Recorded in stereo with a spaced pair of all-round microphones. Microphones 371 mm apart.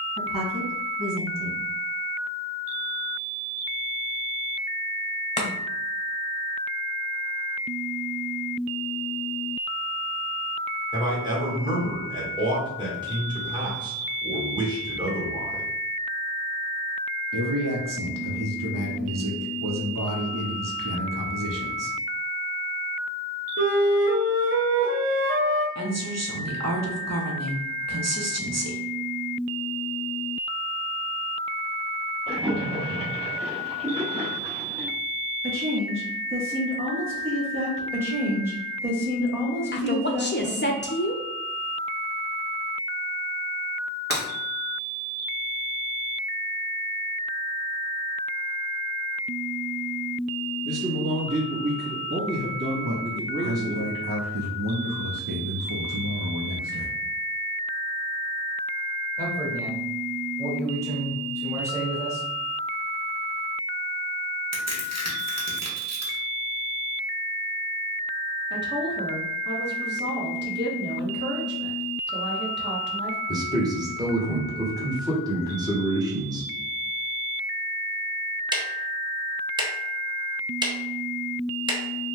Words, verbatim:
Her pocket was empty. Have I ever murmured at aught that came to pass, or wished it otherwise? Every accent of his dramatic music was embodied in his piano compositions. Answers on the art of governing consistency. A change that seemed almost to the effect, a change that seemed almost to the effect. After what she has said to you? Mister Malone did what we could only have done but with the greatest. I will write out his wonderful statement for tomorrow or next day. Come, Ferdinand. Won't you return to Marseille with us? I told her I was resolved to give no encouragement till I had talked to my... His face is eloquent of conflicting considerations.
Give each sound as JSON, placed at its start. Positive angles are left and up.
{"t": 0.2, "sound": "a woman speaking", "side_deg": -60, "distance_m": 1.4}
{"t": 5.4, "sound": "chopping", "side_deg": 20, "distance_m": 1.5}
{"t": 10.9, "sound": "a man speaking", "side_deg": -10, "distance_m": 2.0}
{"t": 17.3, "sound": "a man speaking", "side_deg": -60, "distance_m": 0.9}
{"t": 23.6, "sound": "a flute", "side_deg": -35, "distance_m": 0.9}
{"t": 25.8, "sound": "a woman speaking", "side_deg": -45, "distance_m": 0.9}
{"t": 32.3, "sound": "a splash", "side_deg": -15, "distance_m": 1.4}
{"t": 35.4, "sound": "a woman speaking", "side_deg": -35, "distance_m": 1.6}
{"t": 37.9, "sound": "a woman speaking", "side_deg": -5, "distance_m": 1.6}
{"t": 39.7, "sound": "a woman speaking", "side_deg": 30, "distance_m": 0.5}
{"t": 44.1, "sound": "breaking glass", "side_deg": 25, "distance_m": 2.0}
{"t": 50.6, "sound": "a man speaking", "side_deg": -45, "distance_m": 2.0}
{"t": 52.8, "sound": "a man speaking", "side_deg": -65, "distance_m": 0.7}
{"t": 59.2, "sound": "a man speaking", "side_deg": -10, "distance_m": 2.0}
{"t": 64.5, "sound": "a crack", "side_deg": -45, "distance_m": 1.2}
{"t": 68.5, "sound": "a woman speaking", "side_deg": -30, "distance_m": 1.3}
{"t": 73.3, "sound": "a man speaking", "side_deg": -10, "distance_m": 1.2}
{"t": 78.5, "sound": "ticking", "side_deg": -10, "distance_m": 0.9}